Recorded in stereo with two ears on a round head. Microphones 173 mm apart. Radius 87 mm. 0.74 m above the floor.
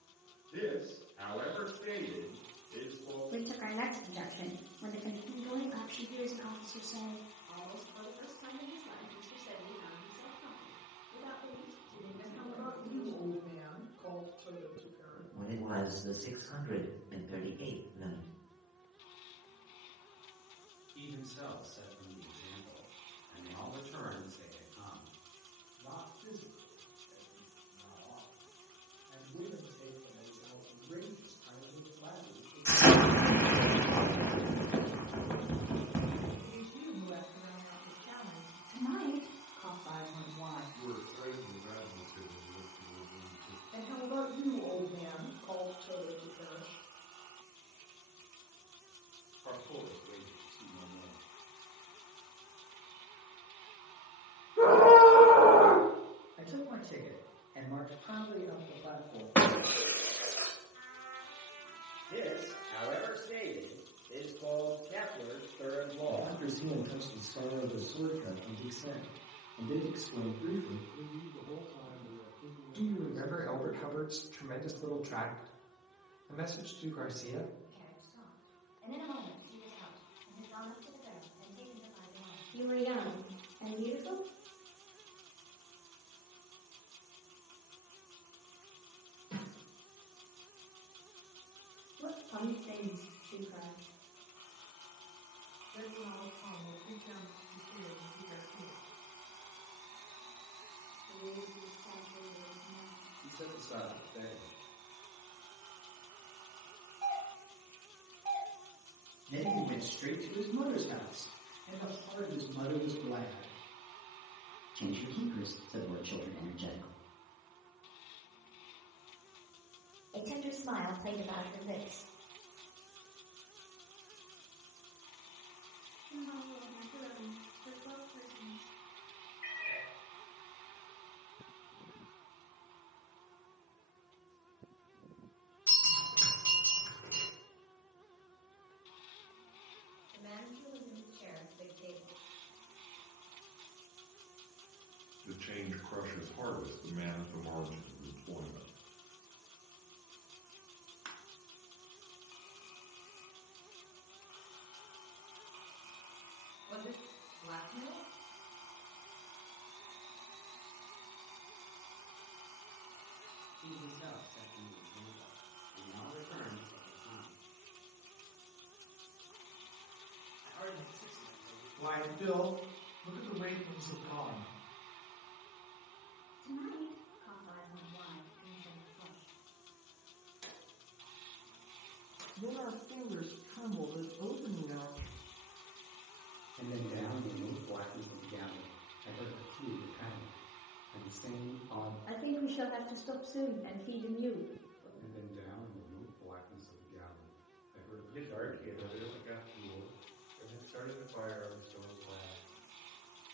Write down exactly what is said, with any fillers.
This, however stated, is both... We took our next objection. When the continuing option hears an officer say, almost for the first time in his life, Mister Sedley found himself talking without the least doing this. How about you, old man, called for the two parents? When it was the six hundred thirty-eighth minute. He himself set them the example, and they all returned as they had come. Not physically, not often. And women take them as the most outrageous kind of the flattery. It is you who have to run out this challenge. Tonight, call five one one. You were afraid of the radicalism of what you were doing. And how about you, old man, called to the parish? Our poor waited to see no more. I took my ticket and marched proudly up the platform. This, however stated, is called Kepler's third law. After seeing touched the scar of a sword cut on Big Sam, and did explain briefly the whole time we were thinking. Do you remember Albert Hubbard's tremendous little tract? A message to Garcia? The carriage stopped, and in a moment he was out, and had gone up to the bed and taken the by the arm. You were young and beautiful? What funny things she cried. That's when all calm will reach out to tears and see Garcia. The waves were saturated with mouth. He set aside the bed. Then he went straight to his mother's house, and the heart of his mother was glad. Change your keepers, said Lord Chiltern energetically. A tender smile played about her lips. The manager was in his chair at the big table. The change crushes hardest the man at the margin of employment. Was it blackmail? He himself set them the example, and they all returned at the time. I hardly fix it. Why, Bill, look at the way things have gone. Tonight, call five one one inside the flush. Then our fingers trembled as opening our... And then down in the blackness of the gallery, I heard a clue of panic, and the same odd... I think we shall have to stop soon and feed anew. And then down in the blue blackness of the gallery, I heard a... It's dark here, I don't got fuel, and had started the fire on the stone slab.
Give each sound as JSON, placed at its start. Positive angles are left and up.
{"t": 0.5, "sound": "a man speaking", "side_deg": 0, "distance_m": 1.8}
{"t": 3.3, "sound": "a woman speaking", "side_deg": 15, "distance_m": 0.6}
{"t": 5.3, "sound": "a woman speaking", "side_deg": -20, "distance_m": 1.5}
{"t": 7.5, "sound": "a woman speaking", "side_deg": -20, "distance_m": 0.9}
{"t": 12.2, "sound": "a woman speaking", "side_deg": 5, "distance_m": 1.6}
{"t": 15.3, "sound": "a man speaking", "side_deg": -15, "distance_m": 1.1}
{"t": 20.9, "sound": "a man speaking", "side_deg": 0, "distance_m": 1.3}
{"t": 25.8, "sound": "a man speaking", "side_deg": -20, "distance_m": 0.8}
{"t": 32.6, "sound": "an explosion", "side_deg": 15, "distance_m": 0.6}
{"t": 36.4, "sound": "a woman speaking", "side_deg": -50, "distance_m": 0.7}
{"t": 38.7, "sound": "a woman speaking", "side_deg": 5, "distance_m": 1.0}
{"t": 40.7, "sound": "a man speaking", "side_deg": -10, "distance_m": 1.5}
{"t": 43.7, "sound": "a woman speaking", "side_deg": 25, "distance_m": 0.8}
{"t": 49.4, "sound": "a man speaking", "side_deg": 30, "distance_m": 1.1}
{"t": 54.6, "sound": "a scream", "side_deg": -15, "distance_m": 1.3}
{"t": 56.4, "sound": "a man speaking", "side_deg": -30, "distance_m": 0.7}
{"t": 59.4, "sound": "breaking glass", "side_deg": 10, "distance_m": 0.6}
{"t": 60.7, "sound": "a trumpet", "side_deg": -75, "distance_m": 0.8}
{"t": 62.1, "sound": "a man speaking", "side_deg": 5, "distance_m": 1.2}
{"t": 66.1, "sound": "a man speaking", "side_deg": -35, "distance_m": 0.8}
{"t": 70.9, "sound": "a man speaking", "side_deg": -25, "distance_m": 0.8}
{"t": 72.7, "sound": "a man speaking", "side_deg": 5, "distance_m": 0.8}
{"t": 77.7, "sound": "a woman speaking", "side_deg": 10, "distance_m": 1.5}
{"t": 82.5, "sound": "a woman speaking", "side_deg": 30, "distance_m": 1.0}
{"t": 89.3, "sound": "a snare drum", "side_deg": 30, "distance_m": 1.4}
{"t": 92.0, "sound": "a woman speaking", "side_deg": 30, "distance_m": 0.9}
{"t": 95.7, "sound": "a woman speaking", "side_deg": 25, "distance_m": 0.9}
{"t": 101.1, "sound": "a woman speaking", "side_deg": -35, "distance_m": 1.0}
{"t": 103.2, "sound": "a man speaking", "side_deg": -15, "distance_m": 0.8}
{"t": 107.0, "sound": "a doorbell", "side_deg": -15, "distance_m": 0.8}
{"t": 109.3, "sound": "a man speaking", "side_deg": -55, "distance_m": 1.2}
{"t": 114.8, "sound": "a man speaking", "side_deg": -5, "distance_m": 0.9}
{"t": 120.1, "sound": "a woman speaking", "side_deg": -10, "distance_m": 1.4}
{"t": 126.1, "sound": "a woman speaking", "side_deg": 20, "distance_m": 0.8}
{"t": 129.4, "sound": "a cat meowing", "side_deg": 50, "distance_m": 0.7}
{"t": 135.7, "sound": "a bell", "side_deg": 10, "distance_m": 1.2}
{"t": 140.1, "sound": "a woman speaking", "side_deg": 5, "distance_m": 1.5}
{"t": 145.2, "sound": "a man speaking", "side_deg": -40, "distance_m": 0.5}
{"t": 151.1, "sound": "crushing", "side_deg": -65, "distance_m": 0.6}
{"t": 156.7, "sound": "a man speaking", "side_deg": 0, "distance_m": 1.5}
{"t": 163.6, "sound": "a man speaking", "side_deg": 45, "distance_m": 1.5}
{"t": 170.4, "sound": "a man speaking", "side_deg": -20, "distance_m": 1.3}
{"t": 171.8, "sound": "a man speaking", "side_deg": 50, "distance_m": 1.3}
{"t": 176.4, "sound": "a woman speaking", "side_deg": 40, "distance_m": 0.6}
{"t": 180.4, "sound": "a drawer", "side_deg": -5, "distance_m": 1.6}
{"t": 182.4, "sound": "a woman speaking", "side_deg": -30, "distance_m": 0.9}
{"t": 185.0, "sound": "a door slam", "side_deg": -65, "distance_m": 0.6}
{"t": 186.6, "sound": "a man speaking", "side_deg": 30, "distance_m": 1.0}
{"t": 192.1, "sound": "a woman speaking", "side_deg": 15, "distance_m": 0.6}
{"t": 195.0, "sound": "a man speaking", "side_deg": 0, "distance_m": 1.2}
{"t": 198.1, "sound": "a man speaking", "side_deg": 40, "distance_m": 1.6}